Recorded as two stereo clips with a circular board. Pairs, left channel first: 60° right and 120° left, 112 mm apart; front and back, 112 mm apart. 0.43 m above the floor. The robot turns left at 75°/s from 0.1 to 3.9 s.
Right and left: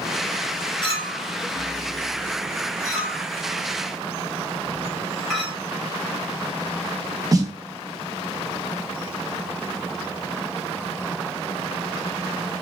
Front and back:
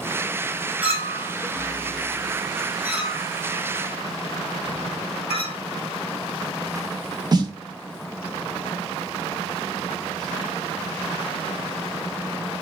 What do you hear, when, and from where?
0.8 s a clink: 105° right, 1.7 m; by 5.6 s 25° left, 1.7 m
7.3 s a snare drum: 160° left, 0.5 m